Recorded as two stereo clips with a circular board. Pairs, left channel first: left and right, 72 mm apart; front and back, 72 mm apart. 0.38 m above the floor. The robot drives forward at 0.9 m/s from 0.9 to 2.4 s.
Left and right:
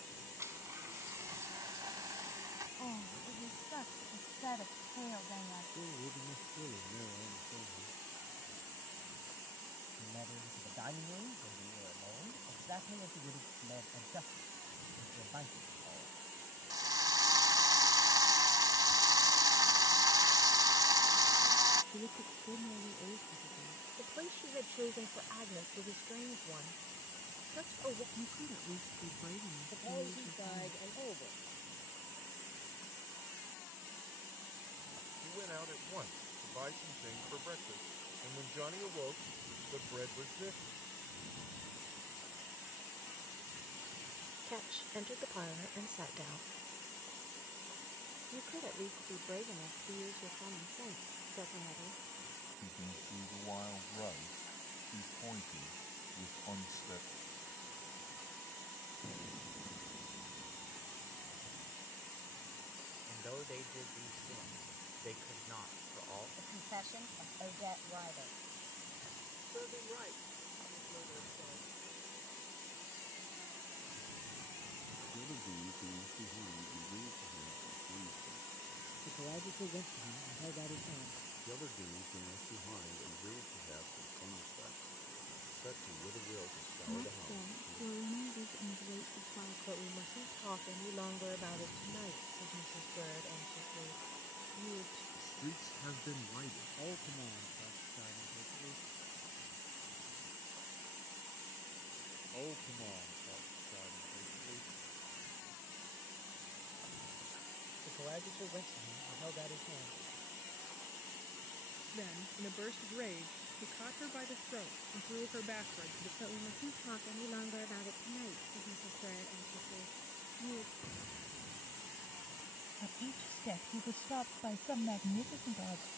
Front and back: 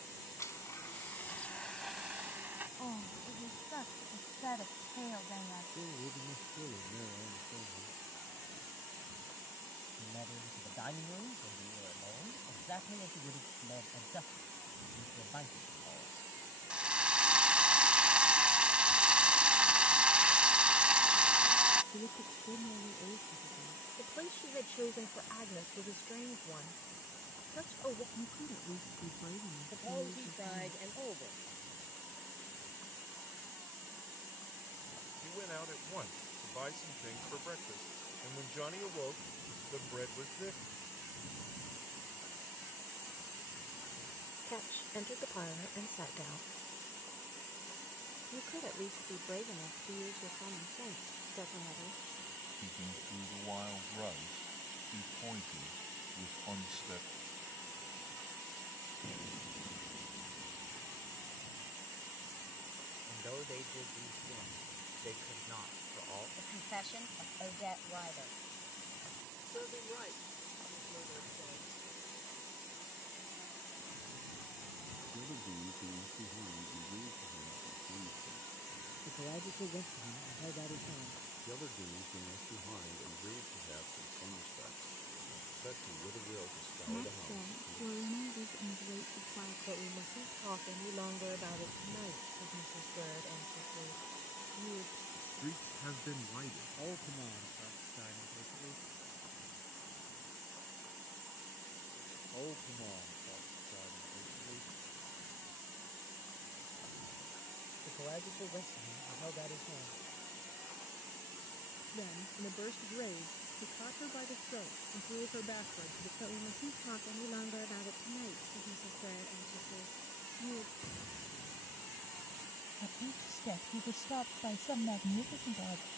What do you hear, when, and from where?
0.4 s a blender: 45° right; by 2.7 s 120° right
2.8 s a woman speaking: 50° left
5.8 s a man speaking: 60° left
10.0 s a man speaking: 60° right
16.7 s a drill: 105° right
21.9 s a woman speaking: 15° left
24.0 s a woman speaking: 50° right
28.1 s a woman speaking: 15° left
29.7 s a man speaking: 90° left
35.2 s a man speaking: 80° right
44.5 s a woman speaking: 25° right
48.3 s a woman speaking: 100° right
52.6 s a man speaking: 100° left
59.0 s an explosion: 10° left
63.1 s a man speaking: 165° right
66.4 s a woman speaking: 90° right
69.5 s a woman speaking: 80° right
75.1 s a man speaking: 150° left
79.0 s a man speaking: 35° left
81.5 s a man speaking: 60° left
86.9 s a woman speaking: 80° left
89.7 s a woman speaking: 175° left
95.2 s a man speaking: 65° left
96.8 s a man speaking: 90° left
102.3 s a man speaking: straight ahead
107.8 s a man speaking: 10° right
111.9 s a woman speaking: 5° right
116.2 s a woman speaking: 35° left
120.8 s an explosion: 35° left
122.8 s a woman speaking: 25° left